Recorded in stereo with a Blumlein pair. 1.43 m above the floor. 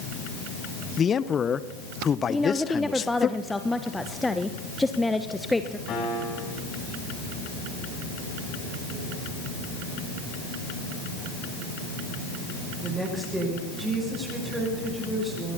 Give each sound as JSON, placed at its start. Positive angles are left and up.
{"t": 1.0, "sound": "a man speaking", "azimuth_deg": 20, "distance_m": 1.0}
{"t": 2.3, "sound": "a woman speaking", "azimuth_deg": 5, "distance_m": 1.2}
{"t": 5.9, "sound": "a piano", "azimuth_deg": 35, "distance_m": 7.0}
{"t": 12.8, "sound": "a woman speaking", "azimuth_deg": -10, "distance_m": 7.5}